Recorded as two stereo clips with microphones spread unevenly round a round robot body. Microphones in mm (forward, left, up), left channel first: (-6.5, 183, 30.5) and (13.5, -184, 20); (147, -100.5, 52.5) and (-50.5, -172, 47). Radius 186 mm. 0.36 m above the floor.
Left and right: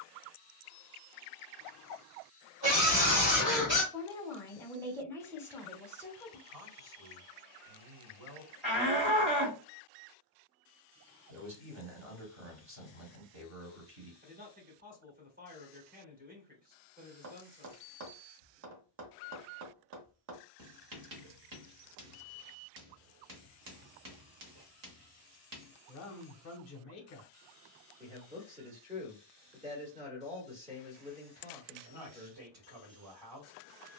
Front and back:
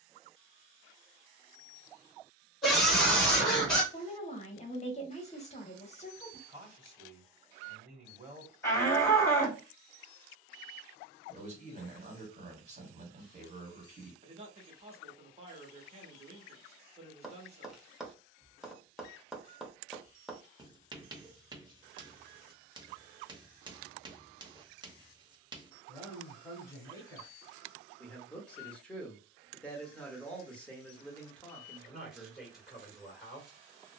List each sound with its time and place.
2.6 s a scream: 70° right, 2 m; by 3.8 s 65° right, 1.5 m
3.9 s a woman speaking: 15° left, 0.9 m
6.5 s a man speaking: 85° right, 1.9 m
8.6 s a shout: 55° right, 1.9 m
11.3 s a man speaking: 125° right, 1.5 m
14.2 s a man speaking: 130° right, 1.1 m
17.2 s tapping: 75° right, 0.9 m
20.6 s writing: 95° right, 1.0 m
25.9 s a man speaking: 90° left, 0.9 m
28.0 s a man speaking: 60° right, 1.1 m
31.8 s a man speaking: 75° right, 2 m